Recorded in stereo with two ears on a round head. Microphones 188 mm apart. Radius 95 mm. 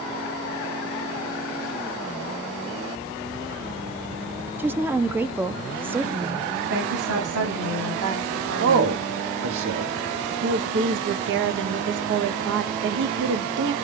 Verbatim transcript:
She was not only grateful, certainly, but saw a side of me that I liked. "Oh," I said, He was pleased with Gerald and with his whole reply, but he grew damp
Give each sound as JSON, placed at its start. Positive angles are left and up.
{"t": 4.6, "sound": "a woman speaking", "side_deg": -10, "distance_m": 0.6}
{"t": 6.6, "sound": "a woman speaking", "side_deg": -85, "distance_m": 7.0}
{"t": 8.6, "sound": "a man speaking", "side_deg": -70, "distance_m": 1.9}
{"t": 10.4, "sound": "a woman speaking", "side_deg": -60, "distance_m": 1.0}